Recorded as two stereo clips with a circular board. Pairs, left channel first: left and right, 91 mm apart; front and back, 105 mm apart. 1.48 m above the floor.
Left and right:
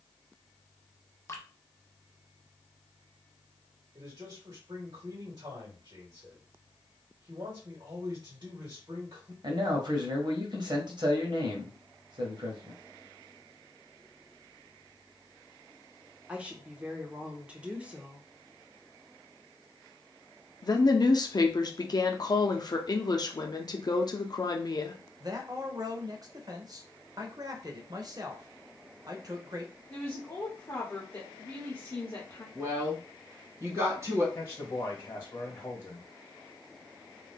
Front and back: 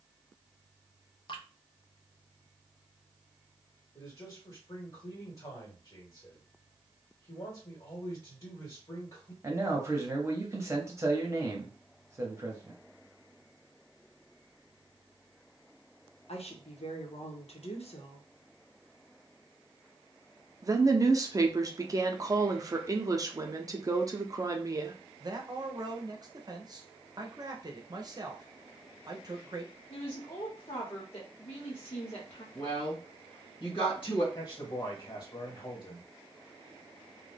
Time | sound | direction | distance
1.3 | dripping | 30° left | 0.5 m
4.0 | a man speaking | 50° right | 1.4 m
9.4 | a man speaking | 120° right | 1.0 m
16.3 | a woman speaking | 15° right | 0.9 m
20.6 | a woman speaking | 125° left | 0.6 m
25.2 | a man speaking | 130° right | 0.7 m
29.9 | a woman speaking | 30° left | 0.9 m
32.5 | a woman speaking | 40° right | 1.6 m
34.4 | a man speaking | 40° left | 1.2 m